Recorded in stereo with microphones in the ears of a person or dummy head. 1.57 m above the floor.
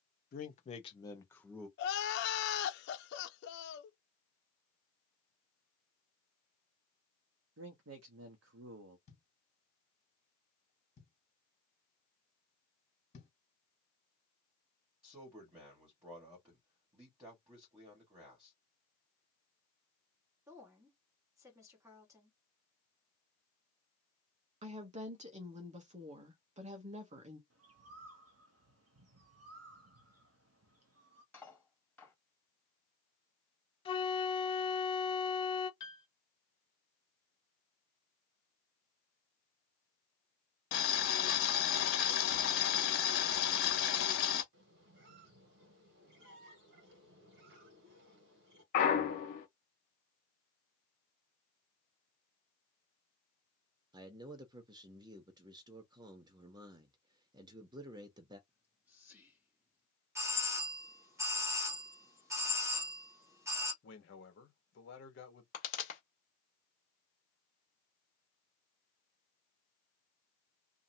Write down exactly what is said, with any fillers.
Drink makes men cruel. Drink makes men cruel. Sobered man was brought up and leaped out briskly on the grass. Thorn, said Mister Carleton. I have been to England before, but have never in I had no other purpose in view but to restore calm to her mind, and to obliterate the ba- See. When, however, the latter got with...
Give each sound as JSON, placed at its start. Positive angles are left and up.
{"t": 0.3, "sound": "a man speaking", "side_deg": 45, "distance_m": 0.8}
{"t": 1.8, "sound": "crying", "side_deg": 75, "distance_m": 0.8}
{"t": 7.6, "sound": "a man speaking", "side_deg": -90, "distance_m": 0.8}
{"t": 9.1, "sound": "a thud", "side_deg": 35, "distance_m": 2.0}
{"t": 15.0, "sound": "a man speaking", "side_deg": -25, "distance_m": 1.5}
{"t": 20.5, "sound": "a woman speaking", "side_deg": -20, "distance_m": 1.4}
{"t": 24.6, "sound": "a woman speaking", "side_deg": -40, "distance_m": 0.8}
{"t": 27.5, "sound": "a bird", "side_deg": -85, "distance_m": 0.8}
{"t": 31.3, "sound": "cutlery clinking", "side_deg": 10, "distance_m": 1.8}
{"t": 33.9, "sound": "a flute", "side_deg": 25, "distance_m": 0.5}
{"t": 35.8, "sound": "a piano", "side_deg": 30, "distance_m": 0.9}
{"t": 40.7, "sound": "boiling", "side_deg": 55, "distance_m": 1.3}
{"t": 44.5, "sound": "a squeak", "side_deg": -60, "distance_m": 1.2}
{"t": 48.7, "sound": "a clunk", "side_deg": 45, "distance_m": 0.9}
{"t": 53.9, "sound": "a man speaking", "side_deg": -20, "distance_m": 0.6}
{"t": 58.5, "sound": "whispering", "side_deg": -5, "distance_m": 0.6}
{"t": 60.1, "sound": "a doorbell", "side_deg": -20, "distance_m": 0.7}
{"t": 63.8, "sound": "a man speaking", "side_deg": 60, "distance_m": 1.2}
{"t": 65.5, "sound": "a pop", "side_deg": 40, "distance_m": 1.5}